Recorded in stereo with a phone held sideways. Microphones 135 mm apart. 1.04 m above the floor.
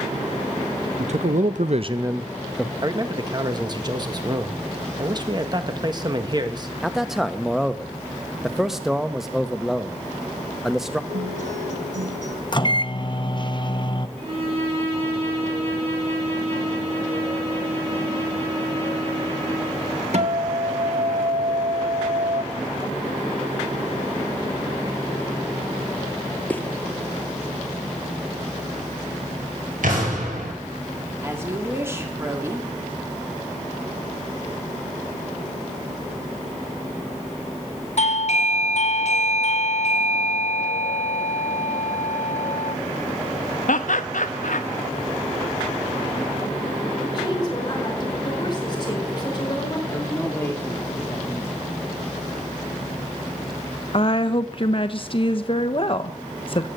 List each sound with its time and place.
1.0 s a man speaking: 55° right (ahead or behind), 1.1 m; by 2.7 s centre (ahead or behind), 1.4 m
2.8 s a man speaking: 30° right (ahead or behind), 1.5 m
6.8 s a man speaking: 5° right (ahead or behind), 1.1 m
11.1 s a guitar: 65° right (ahead or behind), 8 m
12.5 s a microwave: 35° left (ahead or behind), 0.6 m
14.2 s a violin: 50° right (ahead or behind), 7.5 m
20.1 s a guitar: 55° right (ahead or behind), 1.7 m
26.5 s footsteps: 15° left (ahead or behind), 1.2 m
29.8 s an explosion: 80° right, 6 m
31.2 s a woman speaking: 20° right (ahead or behind), 3 m
38.0 s a doorbell: 55° left (ahead or behind), 0.9 m
43.7 s laughter: 70° left (ahead or behind), 1.0 m
47.0 s a woman speaking: 35° left (ahead or behind), 5 m
49.9 s a man speaking: 20° left (ahead or behind), 2 m
53.9 s a woman speaking: 40° left (ahead or behind), 1.0 m